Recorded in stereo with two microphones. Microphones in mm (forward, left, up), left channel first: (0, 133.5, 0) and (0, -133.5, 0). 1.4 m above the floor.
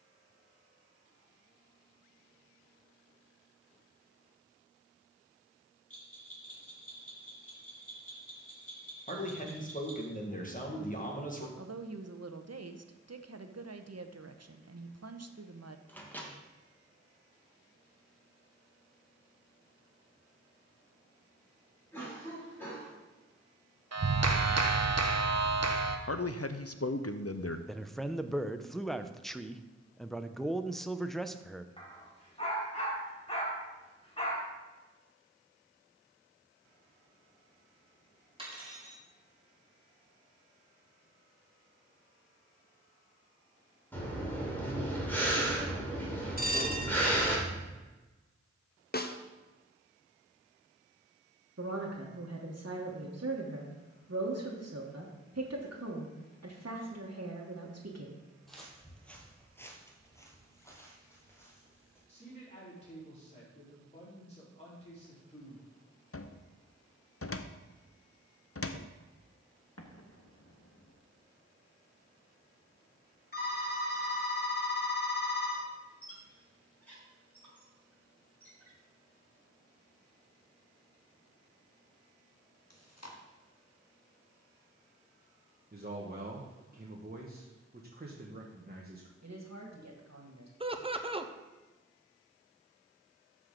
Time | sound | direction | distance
5.9 | a bell | 55° left (ahead or behind) | 3 m
9.1 | a man speaking | 30° left (ahead or behind) | 1.7 m
11.6 | a woman speaking | 70° right (ahead or behind) | 0.7 m
15.9 | a microwave | 5° left (ahead or behind) | 1.2 m
21.9 | a cough | 10° left (ahead or behind) | 5 m
23.9 | a clap | 70° right (ahead or behind) | 0.7 m
26.1 | a man speaking | 60° left (ahead or behind) | 0.6 m
27.7 | a man speaking | centre (ahead or behind) | 0.5 m
31.8 | a dog barking | 20° left (ahead or behind) | 1.4 m
38.4 | cutlery clinking | 20° right (ahead or behind) | 2 m
43.9 | breathing | 5° left (ahead or behind) | 2.5 m
46.4 | a bell | 35° right (ahead or behind) | 0.8 m
48.9 | a snare drum | 35° left (ahead or behind) | 0.6 m
51.6 | a woman speaking | 70° right (ahead or behind) | 1.3 m
58.5 | footsteps | centre (ahead or behind) | 2 m
62.1 | a man speaking | 25° left (ahead or behind) | 4 m
66.1 | a cupboard door | 55° left (ahead or behind) | 0.5 m
69.8 | an explosion | 65° left (ahead or behind) | 1.1 m
73.3 | a phone ringing | 35° left (ahead or behind) | 2.5 m
76.0 | a squeak | 5° left (ahead or behind) | 4 m
82.7 | chewing | 70° left (ahead or behind) | 1.3 m
85.7 | a man speaking | 35° right (ahead or behind) | 1.0 m
89.2 | a woman speaking | 80° right | 1.6 m
90.6 | laughter | 20° right (ahead or behind) | 0.7 m